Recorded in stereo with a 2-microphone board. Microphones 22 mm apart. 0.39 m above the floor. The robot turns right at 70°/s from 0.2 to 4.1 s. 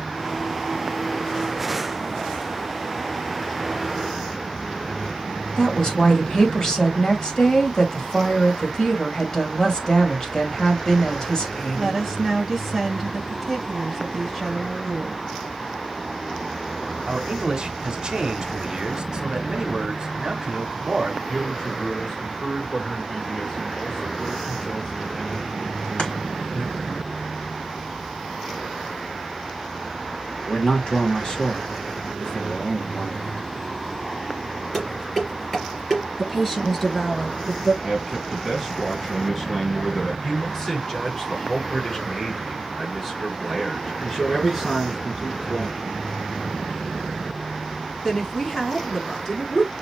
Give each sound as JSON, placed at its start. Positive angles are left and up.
{"t": 5.6, "sound": "a woman speaking", "side_deg": 35, "distance_m": 2.5}
{"t": 11.8, "sound": "a woman speaking", "side_deg": 10, "distance_m": 3.0}
{"t": 17.1, "sound": "a man speaking", "side_deg": -35, "distance_m": 1.4}
{"t": 21.3, "sound": "a man speaking", "side_deg": 25, "distance_m": 1.6}
{"t": 26.0, "sound": "chopping", "side_deg": 60, "distance_m": 2.0}
{"t": 30.4, "sound": "a man speaking", "side_deg": 40, "distance_m": 2.0}
{"t": 34.7, "sound": "dishes clattering", "side_deg": 10, "distance_m": 5.0}
{"t": 36.2, "sound": "a woman speaking", "side_deg": 10, "distance_m": 4.0}
{"t": 37.8, "sound": "a man speaking", "side_deg": 0, "distance_m": 3.0}
{"t": 40.2, "sound": "a man speaking", "side_deg": 25, "distance_m": 5.5}
{"t": 44.0, "sound": "a man speaking", "side_deg": 15, "distance_m": 4.0}
{"t": 48.0, "sound": "a woman speaking", "side_deg": 30, "distance_m": 4.0}